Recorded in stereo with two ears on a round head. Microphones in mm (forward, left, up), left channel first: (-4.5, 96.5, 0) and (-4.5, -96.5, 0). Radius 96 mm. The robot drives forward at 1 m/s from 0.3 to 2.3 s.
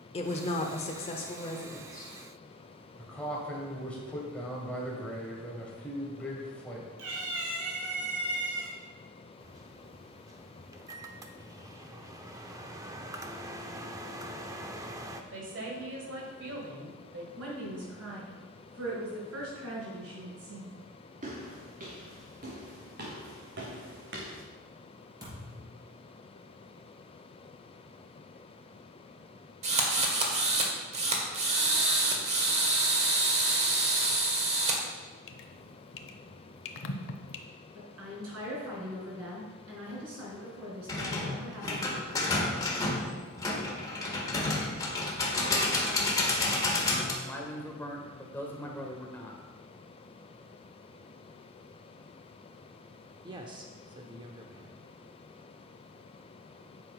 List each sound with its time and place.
0.1 s a woman speaking: 30° left (ahead or behind), 1.0 m; by 2.1 s 15° left (ahead or behind), 1.8 m
3.0 s a man speaking: 5° left (ahead or behind), 2.5 m
7.0 s a cat meowing: 65° right (ahead or behind), 3.5 m
9.4 s a microwave: 15° right (ahead or behind), 0.6 m
15.3 s a woman speaking: 60° right (ahead or behind), 2.5 m
17.4 s a woman speaking: 75° right (ahead or behind), 4 m
21.2 s footsteps: 40° right (ahead or behind), 3.5 m; by 24.4 s 60° right (ahead or behind), 2 m
25.2 s a thud: 20° right (ahead or behind), 3.5 m
29.6 s a drill: 30° right (ahead or behind), 1.4 m
35.3 s dripping: 60° left (ahead or behind), 0.8 m
37.8 s a woman speaking: 70° right (ahead or behind), 4.5 m
40.9 s a rattle: 15° left (ahead or behind), 1.6 m
47.2 s a man speaking: 10° left (ahead or behind), 1.1 m
53.2 s a man speaking: 20° right (ahead or behind), 0.7 m